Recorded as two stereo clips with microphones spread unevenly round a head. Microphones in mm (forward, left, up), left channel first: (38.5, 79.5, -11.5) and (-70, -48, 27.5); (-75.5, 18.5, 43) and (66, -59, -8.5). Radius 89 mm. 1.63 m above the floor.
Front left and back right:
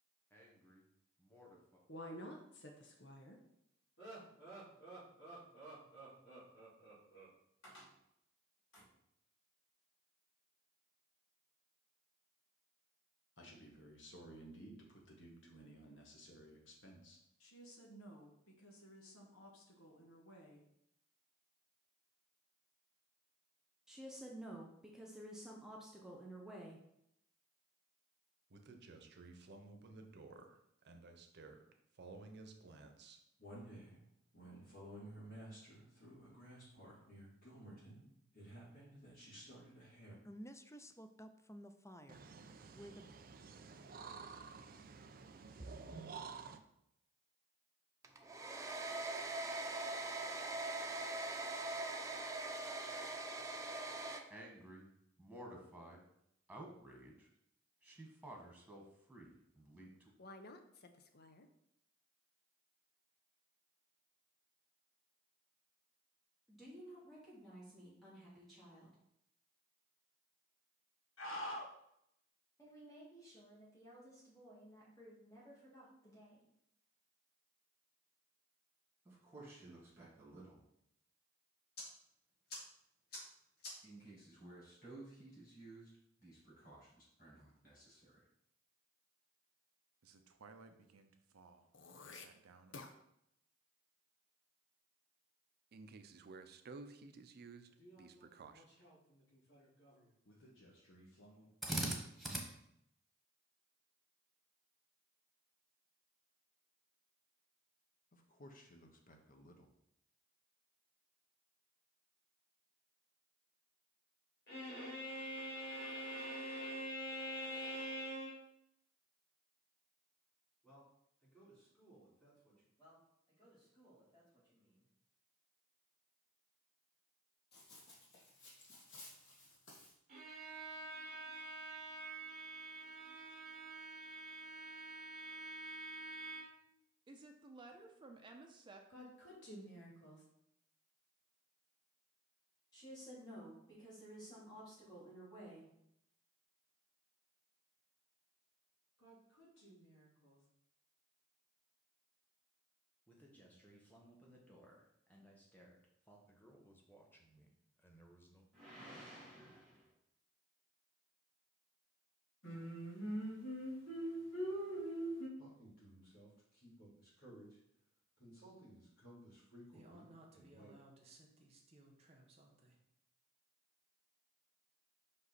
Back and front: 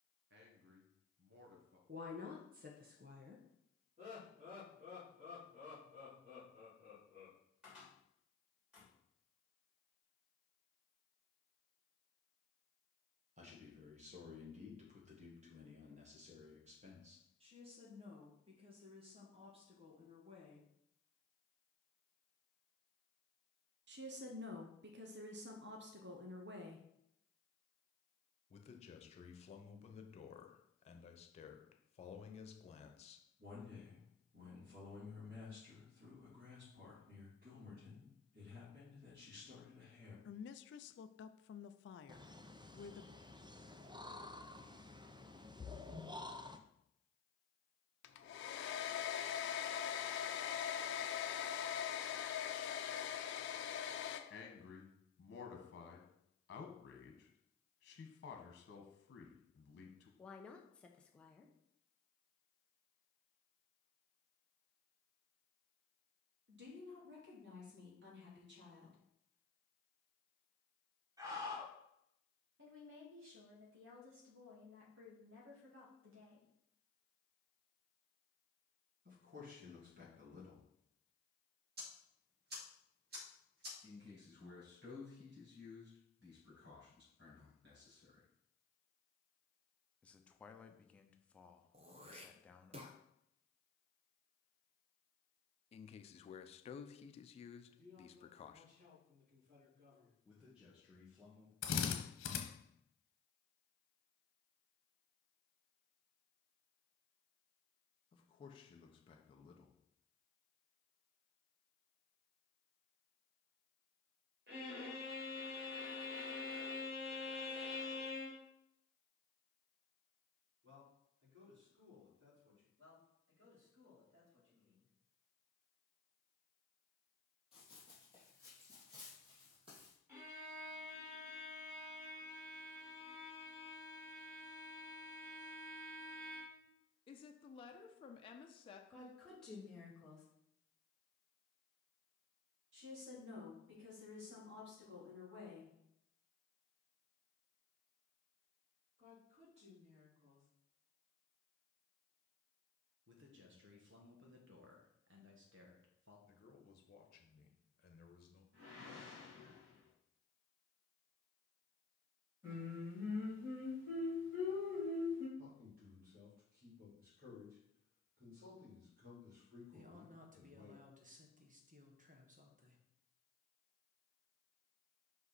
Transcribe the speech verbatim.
"Why not?" said the squire. I should be very sorry indeed to put the Duke to any unnecessary expense. She has said no, because there is some obstacle in her way. She has said no, because there is some obstacle in her way. With a gesture he flung open the door, and I stared, following his glance. One day, when following her master through a grass park near Gilmerton, it happened that she started a hare. Her mistress looked up from the fire, where the... Angry, mortified, outraged, she fought herself free and leaped to... "Why not?" said the squire. "Do you not recognize me, unhappy child?" And we may be sure that the eldest boy in that brood never forgot the day. Of course she looks back a little. In cases where stove heat is used, these precautions are not necessary. As the twilight began to fall, I sat down. In cases where stove heat is used, these precautions. Much help from the Confederate government. With a gesture, he flung. Of course she looks back a little. Well, I go to school, if that's what you... Well, I go to school, if that's what you mean. Is it the letter from Emma Sepp? God could do miracles. She has said no, because there is some obstacle in her way. God could do miracles. With a gesture, he flung open the door, and I stared. The girl was watching me, and there was no... Talking to himself to keep up his courage, consulting his compass frequently. They ought not to be allowed to set these steel traps, ought they?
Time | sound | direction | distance
0.3 | a man speaking | 30° right | 1.2 m
1.9 | a woman speaking | 20° left | 0.8 m
4.0 | laughter | 25° left | 3.5 m
7.6 | a cupboard door | 60° left | 3 m
13.4 | a man speaking | 25° left | 1.6 m
17.4 | a woman speaking | 35° left | 1.6 m
23.9 | a woman speaking | 40° right | 0.7 m
28.5 | a man speaking | 155° right | 1.0 m
33.4 | a man speaking | 10° left | 3.5 m
40.2 | a woman speaking | 125° left | 0.5 m
42.1 | laughter | 100° right | 0.6 m
45.6 | a splash | 160° right | 1.6 m
48.0 | a hair dryer | 160° left | 0.7 m
54.3 | a man speaking | 150° left | 1.2 m
60.2 | a woman speaking | 80° left | 0.7 m
66.5 | a woman speaking | 40° right | 3 m
71.2 | a scream | 45° left | 1.6 m
72.6 | a woman speaking | 25° right | 1.9 m
79.0 | a man speaking | 55° right | 1.9 m
81.8 | ticking | 10° left | 3 m
83.8 | a man speaking | 5° left | 4 m
90.0 | a man speaking | 125° right | 0.8 m
91.7 | throat clearing | 35° left | 0.6 m
95.7 | a man speaking | 155° right | 0.7 m
97.7 | a man speaking | 20° left | 3.5 m
100.2 | a man speaking | 55° left | 1.2 m
101.6 | a drill | 140° left | 1.2 m
108.1 | a man speaking | 95° left | 0.8 m
114.5 | a violin | 10° left | 3 m
120.6 | a man speaking | 35° right | 4.5 m
122.8 | a man speaking | 20° right | 4 m
127.5 | running footsteps | 75° left | 2.5 m
130.1 | a violin | 115° right | 2.5 m
137.1 | a woman speaking | 175° right | 0.7 m
138.9 | a woman speaking | 65° left | 2.5 m
142.7 | a woman speaking | 20° right | 3.5 m
149.0 | a woman speaking | 25° left | 3.5 m
153.1 | a man speaking | 35° right | 1.4 m
156.3 | a man speaking | 135° left | 1.2 m
158.5 | a whoosh | 45° right | 2.5 m
162.4 | singing | 50° left | 3 m
165.4 | a man speaking | 10° left | 4 m
169.7 | a man speaking | 75° right | 1.2 m